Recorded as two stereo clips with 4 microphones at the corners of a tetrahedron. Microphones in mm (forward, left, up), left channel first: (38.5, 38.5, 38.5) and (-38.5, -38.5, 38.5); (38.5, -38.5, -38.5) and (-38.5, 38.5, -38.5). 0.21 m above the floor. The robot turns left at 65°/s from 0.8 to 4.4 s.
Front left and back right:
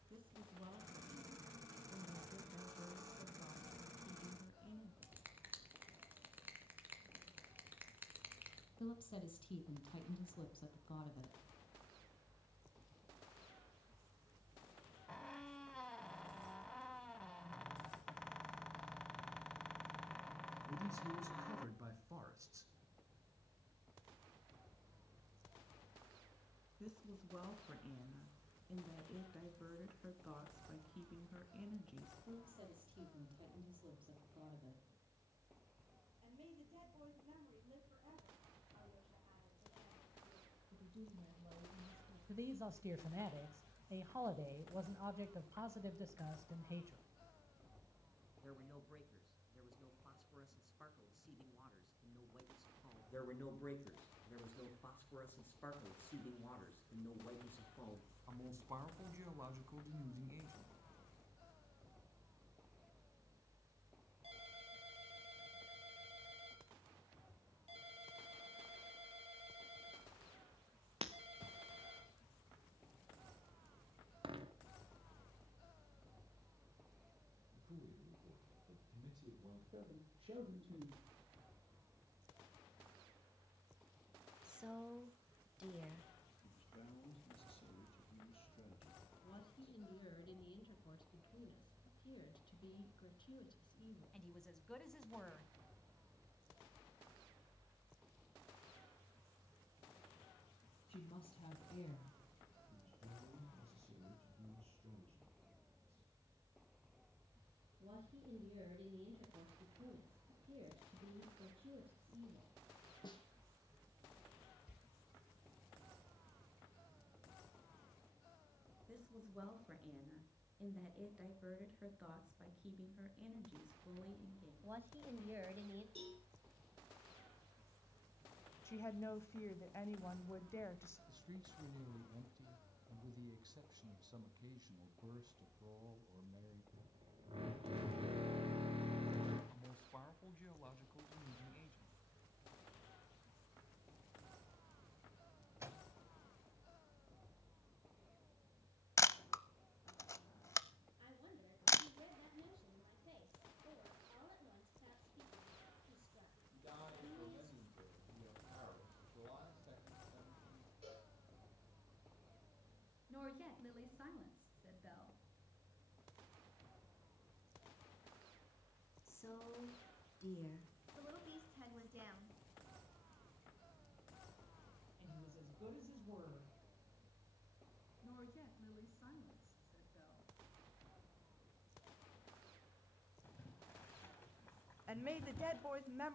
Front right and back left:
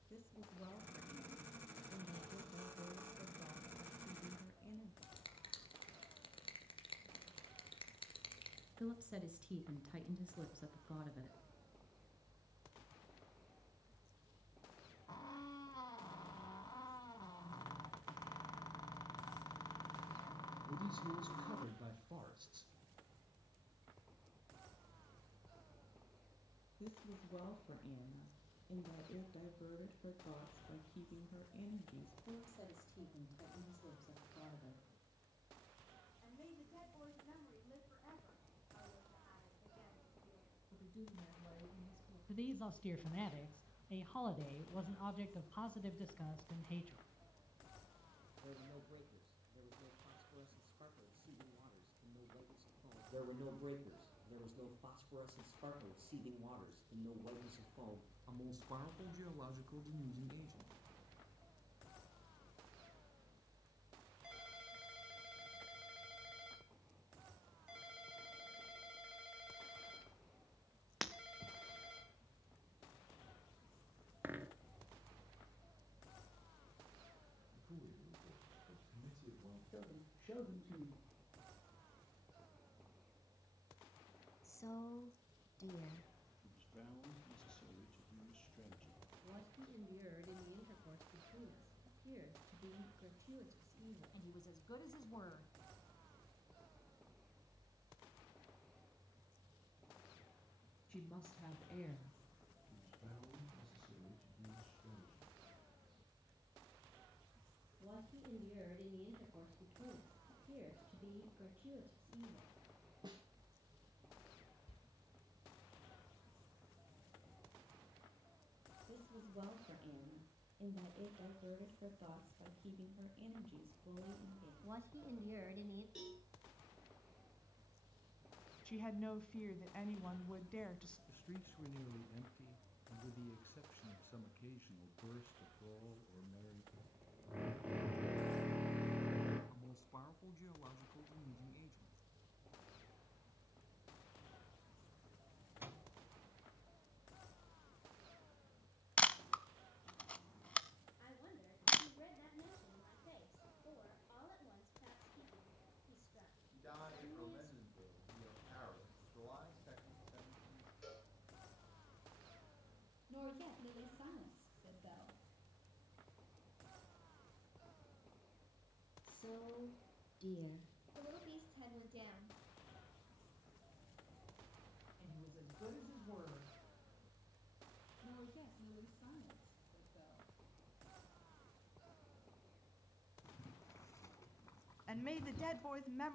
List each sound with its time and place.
0.1 s a woman speaking: 110° right, 3 m; by 4.9 s 15° left, 3 m
5.0 s a finger snap: 65° right, 2 m
8.8 s a woman speaking: 55° left, 2 m
15.1 s a squeak: 35° right, 0.9 m
20.7 s a man speaking: 170° left, 2.5 m
26.8 s a woman speaking: 55° right, 2.5 m
32.2 s a woman speaking: 105° right, 6.5 m
36.2 s a woman speaking: 125° right, 7.5 m
40.7 s a woman speaking: 120° right, 8 m
42.3 s a man speaking: 110° right, 1.0 m
48.4 s a man speaking: 140° left, 2.5 m
53.1 s a man speaking: 115° left, 4.5 m
58.3 s a man speaking: 170° left, 2 m
64.2 s a ringtone: 145° right, 4.5 m
71.0 s breaking glass: 135° right, 1.7 m
74.2 s a dropped coin: 155° right, 0.9 m
77.5 s a man speaking: 170° right, 7 m
79.7 s a man speaking: 120° right, 8 m
84.4 s a woman speaking: 60° right, 1.2 m
86.4 s a man speaking: 35° left, 4.5 m
89.2 s a woman speaking: 80° left, 3.5 m
94.1 s a woman speaking: 40° right, 1.7 m
100.9 s a woman speaking: 35° left, 2.5 m
102.7 s a man speaking: 135° right, 7 m
107.8 s a woman speaking: 150° right, 4.5 m
113.0 s a snare drum: 90° left, 2.5 m
114.7 s a door slam: 60° right, 3.5 m
118.9 s a woman speaking: 145° left, 4 m
124.6 s a woman speaking: 175° left, 1.8 m
126.0 s a cowbell: 140° right, 9.5 m
128.7 s a woman speaking: 20° left, 1.2 m
131.1 s a man speaking: 105° right, 1.6 m
136.7 s a drill: 150° right, 3 m
139.5 s a man speaking: 25° right, 1.4 m
145.6 s a microwave: 175° right, 0.9 m
149.0 s a camera shutter: 20° left, 0.6 m
151.0 s a woman speaking: 105° right, 5 m
156.5 s a man speaking: 130° right, 7.5 m
160.8 s a cowbell: 130° right, 10 m
163.1 s a woman speaking: 150° left, 4 m
169.1 s a woman speaking: 15° right, 3 m
171.0 s a woman speaking: 160° left, 3.5 m
175.0 s a woman speaking: 150° right, 6.5 m
178.0 s a woman speaking: 15° right, 4 m
183.2 s boiling: 10° right, 1.4 m
184.9 s a woman speaking: 105° right, 1.0 m